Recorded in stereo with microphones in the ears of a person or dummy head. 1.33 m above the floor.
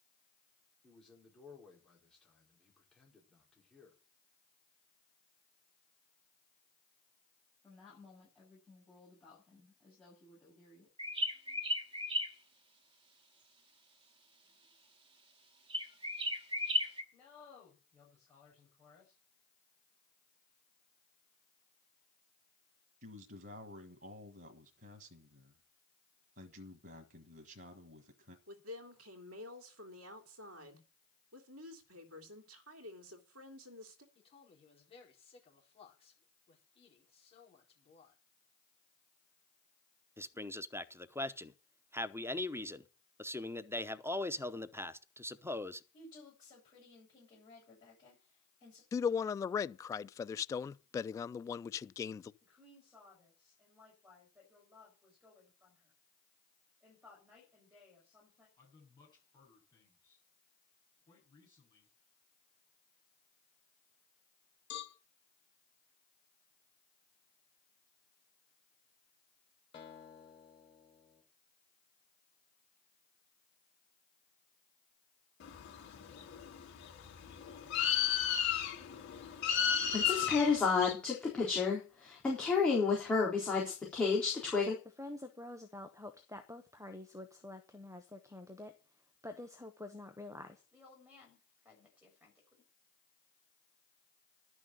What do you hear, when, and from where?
0.8 s a man speaking: 5° left (ahead or behind), 4.5 m
7.6 s a woman speaking: 5° left (ahead or behind), 7 m
11.0 s a bird: 35° right (ahead or behind), 1.0 m
17.1 s a man speaking: 15° left (ahead or behind), 6.5 m
23.0 s a man speaking: 50° right (ahead or behind), 1.4 m
28.5 s a woman speaking: 85° right, 2 m
34.1 s a man speaking: 35° left (ahead or behind), 5 m
40.2 s a man speaking: 15° right (ahead or behind), 0.7 m
45.9 s a woman speaking: 25° left (ahead or behind), 8 m
48.9 s a man speaking: 20° left (ahead or behind), 0.6 m
52.4 s a woman speaking: 5° right (ahead or behind), 6.5 m
58.6 s a man speaking: 25° left (ahead or behind), 10 m
64.7 s a cowbell: 65° left (ahead or behind), 4 m
69.7 s a guitar: 30° left (ahead or behind), 3 m
75.4 s a bird: 70° left (ahead or behind), 3.5 m
79.9 s a woman speaking: 10° left (ahead or behind), 4 m
84.8 s a woman speaking: 15° right (ahead or behind), 1.0 m
90.7 s a woman speaking: 5° right (ahead or behind), 7 m